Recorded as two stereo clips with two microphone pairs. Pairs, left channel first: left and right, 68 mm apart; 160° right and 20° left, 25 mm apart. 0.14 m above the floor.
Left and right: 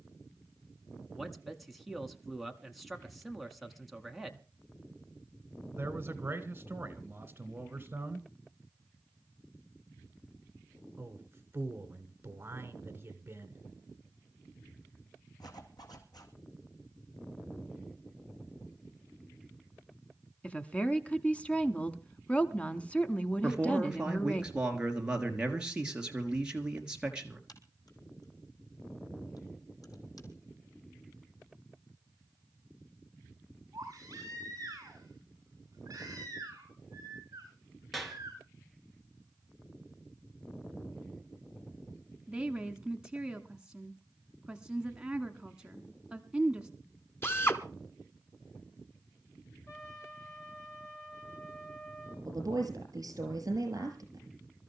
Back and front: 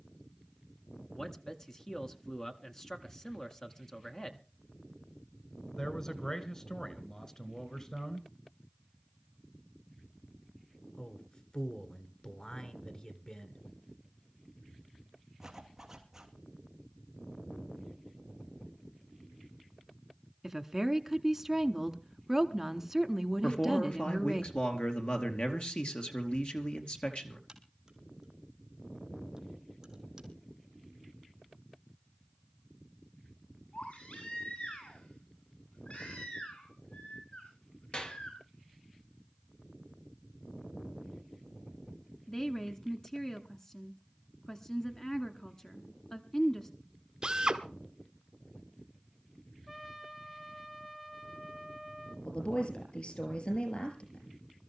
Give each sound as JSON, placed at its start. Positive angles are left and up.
{"t": 1.1, "sound": "a man speaking", "azimuth_deg": 175, "distance_m": 1.2}
{"t": 5.7, "sound": "a man speaking", "azimuth_deg": -115, "distance_m": 1.8}
{"t": 11.0, "sound": "a man speaking", "azimuth_deg": -130, "distance_m": 1.8}
{"t": 15.4, "sound": "a zipper", "azimuth_deg": 100, "distance_m": 2.5}
{"t": 20.4, "sound": "a woman speaking", "azimuth_deg": 80, "distance_m": 1.1}
{"t": 23.4, "sound": "a man speaking", "azimuth_deg": -165, "distance_m": 2.5}
{"t": 27.5, "sound": "a crack", "azimuth_deg": 90, "distance_m": 3.0}
{"t": 33.7, "sound": "a baby crying", "azimuth_deg": -130, "distance_m": 9.0}
{"t": 37.9, "sound": "a clap", "azimuth_deg": 175, "distance_m": 2.0}
{"t": 42.3, "sound": "a woman speaking", "azimuth_deg": -150, "distance_m": 1.1}
{"t": 47.2, "sound": "a drill", "azimuth_deg": 60, "distance_m": 1.5}
{"t": 49.7, "sound": "a trumpet", "azimuth_deg": 135, "distance_m": 3.5}
{"t": 52.2, "sound": "a woman speaking", "azimuth_deg": -120, "distance_m": 4.5}